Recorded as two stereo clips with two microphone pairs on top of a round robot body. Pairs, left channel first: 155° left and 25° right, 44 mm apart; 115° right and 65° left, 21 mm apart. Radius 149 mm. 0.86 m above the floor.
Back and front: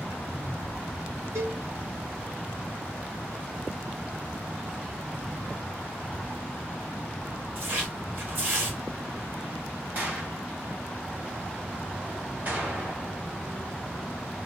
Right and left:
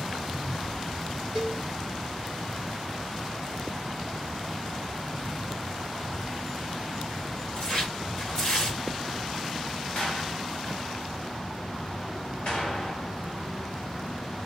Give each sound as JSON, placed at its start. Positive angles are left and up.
{"t": 1.4, "sound": "a cowbell", "azimuth_deg": -15, "distance_m": 0.6}
{"t": 7.5, "sound": "tearing paper", "azimuth_deg": -75, "distance_m": 1.9}
{"t": 9.9, "sound": "a gunshot", "azimuth_deg": -80, "distance_m": 2.0}